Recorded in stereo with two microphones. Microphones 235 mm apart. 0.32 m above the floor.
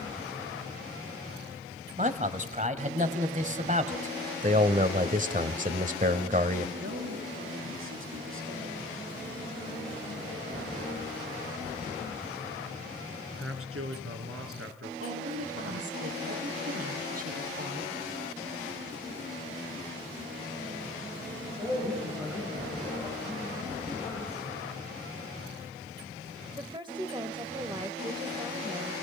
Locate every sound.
2.0 s a man speaking: 30° right (ahead or behind), 1.7 m
4.4 s a man speaking: 35° right (ahead or behind), 1.3 m
6.8 s a man speaking: 60° right (ahead or behind), 4.5 m
13.4 s a man speaking: 75° right (ahead or behind), 3.5 m
15.0 s a woman speaking: 85° right, 8 m
21.6 s a man speaking: 15° right (ahead or behind), 8.5 m
26.6 s a woman speaking: 20° right (ahead or behind), 1.0 m